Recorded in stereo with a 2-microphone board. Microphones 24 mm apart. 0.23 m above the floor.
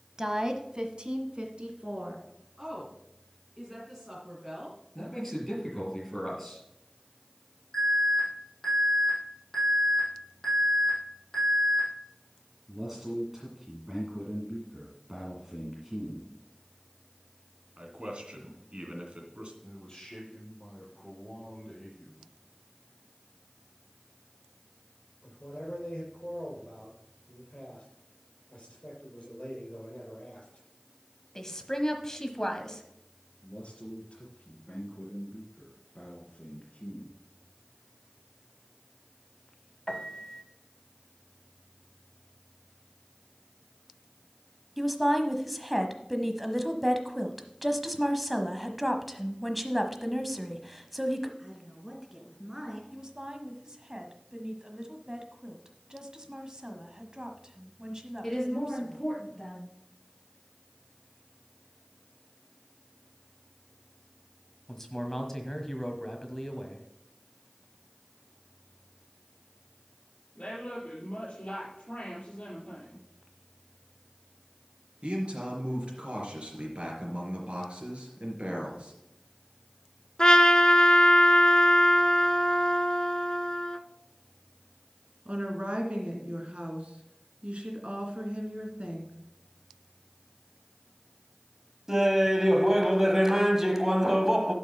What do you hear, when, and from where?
0.2 s a woman speaking: 20° right (ahead or behind), 1.1 m; by 2.2 s 60° right (ahead or behind), 2.5 m
2.6 s a woman speaking: 25° right (ahead or behind), 2.5 m
5.0 s a man speaking: 10° left (ahead or behind), 6 m
7.7 s an alarm: 30° left (ahead or behind), 5.5 m
12.7 s a man speaking: 5° right (ahead or behind), 2.0 m
17.8 s a man speaking: 55° right (ahead or behind), 2.5 m
19.6 s a man speaking: 40° left (ahead or behind), 5.5 m
25.2 s a man speaking: 55° left (ahead or behind), 5.5 m
31.4 s a woman speaking: 25° left (ahead or behind), 1.3 m
33.4 s a man speaking: 60° left (ahead or behind), 2.5 m
39.9 s a piano: 30° left (ahead or behind), 1.1 m
44.8 s a woman speaking: 5° right (ahead or behind), 1.1 m
51.4 s a woman speaking: 15° right (ahead or behind), 3 m
52.9 s a woman speaking: 35° right (ahead or behind), 1.4 m
58.2 s a woman speaking: 20° left (ahead or behind), 5 m
64.7 s a man speaking: 15° left (ahead or behind), 1.5 m
70.3 s a woman speaking: 55° left (ahead or behind), 4.5 m
75.0 s a man speaking: 55° right (ahead or behind), 4 m
80.2 s a trumpet: 35° left (ahead or behind), 0.6 m
85.2 s a woman speaking: 65° right (ahead or behind), 2 m
91.9 s laughter: 20° right (ahead or behind), 1.1 m